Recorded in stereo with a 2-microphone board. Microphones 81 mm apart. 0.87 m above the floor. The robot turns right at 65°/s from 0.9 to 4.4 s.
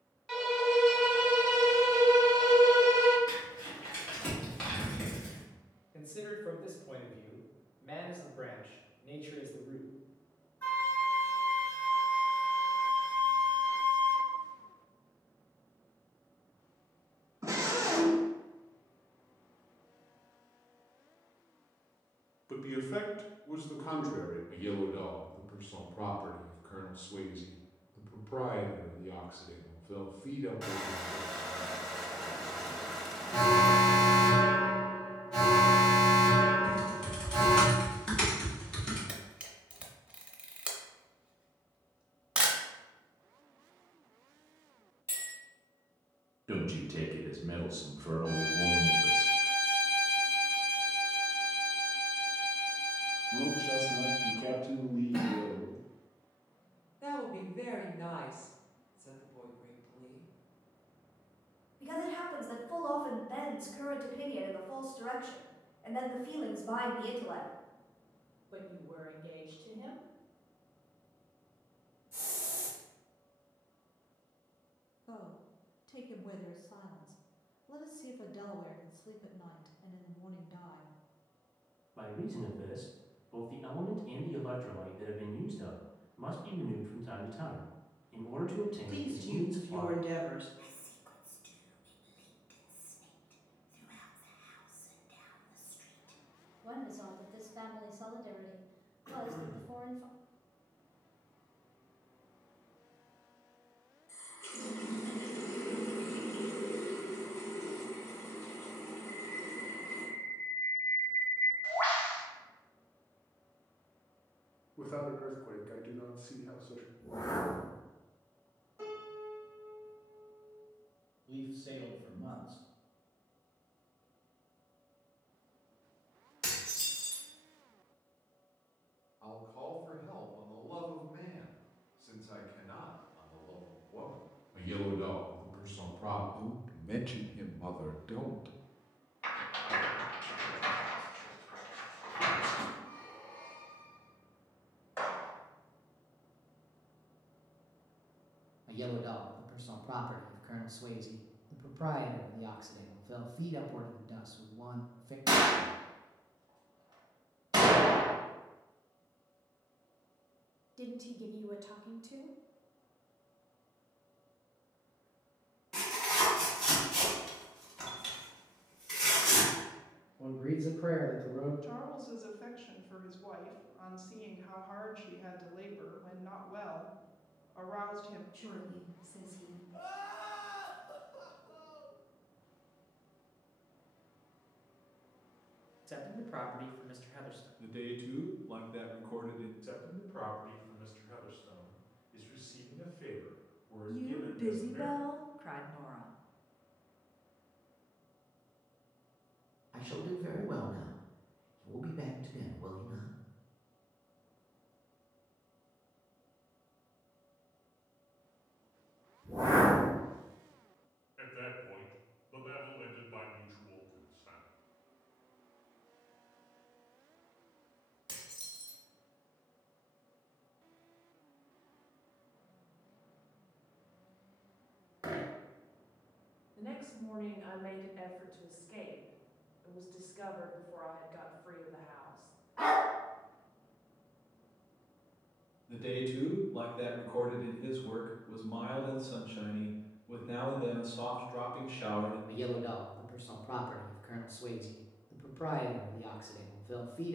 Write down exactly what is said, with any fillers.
Considered from this point of view, man is the branch, nature is the root. But the effect was the contrary. A yellow dog, the personal property of Colonel Swayze, the proprietor of the Occidental, fell feet up Don't you take it as meddlesome for an old woman was. Well, Chestnut and Captain Lee rode. That would be very nice, said the boy gratefully. Because it happens that full often bends current opinion in the false direction, and then the feelings bind the intellect. But you were engaged to him? Oh, take him where there is silence. Let us see if a Delaware can sleep at night and in the morning die. By reason of this, both the element and the electrolyte that have been used up must be renewed from time to time, in order to obtain Please use your endeavors. The sequence to be linked and snaked throughout the house and down the street. One result of this family solidarity was that the foreign... Fo- Without an earthquake, I do not see how such a... Leaf sailed for months. I'll call for help on the love of man, since I cannot on the love of woman. A yellow dog, the personal prop. Don't mention him, mother, don't. A yellow dog, the personal property of Colonel Swayze, the proprietor of the Occidental, fell feet upward in the dust with one finger. Didn't he give you a talking to? One reads a prayer that the road. Charles's affection for his wife, on seeing how hard she had to labor when not well, aroused him. Surely, says he. Accepting the property for Mister Heatherstone. The day, too, like that recorded in accepting the property for Mister Heatherstone, is receiving a favor, whereas you given busy bell, cried Nora. I shall do very well now. He will be back to dinner, will he not? At that point, the battle ended by mutual consent. The next morning, I made an effort to escape, and was discovered before I had got free of the house. The day, too, like that recorded in his work, was mild and sunshiny, with now and then a soft dropping shower. A yellow dog, the personal property of Colonel Swayze, the proprietor of the Occidental, fell feet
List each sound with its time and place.
0.3 s a violin: 175° left, 0.7 m; by 3.2 s 40° right, 0.7 m
3.3 s crumpling: 70° left (ahead or behind), 1.8 m; by 5.5 s 10° left (ahead or behind), 1.8 m
5.9 s a man speaking: 20° left (ahead or behind), 1.1 m
10.6 s a flute: 20° left (ahead or behind), 1.6 m
17.4 s a scream: 40° right (ahead or behind), 0.9 m
22.5 s a man speaking: 40° left (ahead or behind), 0.7 m
24.5 s a man speaking: 25° left (ahead or behind), 0.7 m
30.6 s crushing: 5° left (ahead or behind), 0.6 m
33.3 s an alarm: 10° left (ahead or behind), 1.2 m
36.6 s typing on a keyboard: 10° left (ahead or behind), 1.2 m
39.1 s a camera shutter: 15° right (ahead or behind), 0.6 m
45.1 s a bell: 35° right (ahead or behind), 1.1 m
46.5 s a man speaking: 40° right (ahead or behind), 0.6 m
48.2 s a violin: 60° right (ahead or behind), 0.9 m
53.3 s a man speaking: 45° right (ahead or behind), 1.0 m
55.1 s a cough: 5° left (ahead or behind), 1.0 m
57.0 s a woman speaking: 30° left (ahead or behind), 0.8 m
61.8 s a woman speaking: 25° left (ahead or behind), 1.7 m
68.5 s a woman speaking: 65° right (ahead or behind), 1.0 m
72.1 s a hiss: 25° right (ahead or behind), 1.6 m
75.1 s a woman speaking: 60° left (ahead or behind), 0.5 m
82.0 s a man speaking: 5° right (ahead or behind), 1.6 m
88.9 s a woman speaking: 20° right (ahead or behind), 0.7 m
90.6 s whispering: 25° left (ahead or behind), 0.8 m
96.6 s a woman speaking: 45° right (ahead or behind), 0.7 m
99.0 s throat clearing: 40° left (ahead or behind), 0.9 m
104.1 s a running tap: 30° left (ahead or behind), 0.6 m
109.1 s a bird: 25° left (ahead or behind), 0.7 m
114.8 s a man speaking: 15° left (ahead or behind), 0.7 m
117.0 s a whoosh: 45° left (ahead or behind), 0.6 m
118.8 s a piano: 35° right (ahead or behind), 1.1 m
121.3 s a man speaking: 55° right (ahead or behind), 1.3 m
126.4 s dishes clattering: 5° left (ahead or behind), 1.5 m
129.2 s a man speaking: 30° left (ahead or behind), 1.0 m
134.5 s a man speaking: 45° right (ahead or behind), 1.3 m
136.3 s a man speaking: 5° left (ahead or behind), 0.6 m
139.2 s a rattle: 20° left (ahead or behind), 1.7 m
142.8 s a squeak: 25° left (ahead or behind), 0.6 m
145.0 s a gunshot: 25° left (ahead or behind), 0.9 m
148.7 s a man speaking: 50° right (ahead or behind), 0.6 m
155.3 s a gunshot: 60° right (ahead or behind), 1.0 m
160.8 s a woman speaking: 45° right (ahead or behind), 0.5 m
165.7 s tearing paper: 5° left (ahead or behind), 1.2 m
170.2 s a man speaking: 15° left (ahead or behind), 0.9 m
171.6 s a woman speaking: 10° left (ahead or behind), 0.7 m
178.3 s a woman speaking: 40° left (ahead or behind), 1.5 m
179.7 s crying: 40° left (ahead or behind), 0.8 m
185.9 s a man speaking: centre (ahead or behind), 0.7 m
187.6 s a man speaking: 20° right (ahead or behind), 0.6 m
189.6 s a man speaking: 15° left (ahead or behind), 1.3 m
193.9 s a woman speaking: centre (ahead or behind), 0.5 m
199.7 s a man speaking: 15° right (ahead or behind), 0.7 m
209.2 s a whoosh: 40° right (ahead or behind), 1.3 m
211.2 s a man speaking: 25° left (ahead or behind), 1.1 m
218.1 s dishes clattering: 75° right (ahead or behind), 0.9 m
225.0 s a dropped coin: 50° right (ahead or behind), 1.3 m
226.6 s a woman speaking: 20° left (ahead or behind), 1.5 m
232.6 s a dog barking: 10° left (ahead or behind), 1.2 m
235.7 s a man speaking: 30° left (ahead or behind), 1.7 m
242.3 s a man speaking: 30° left (ahead or behind), 0.6 m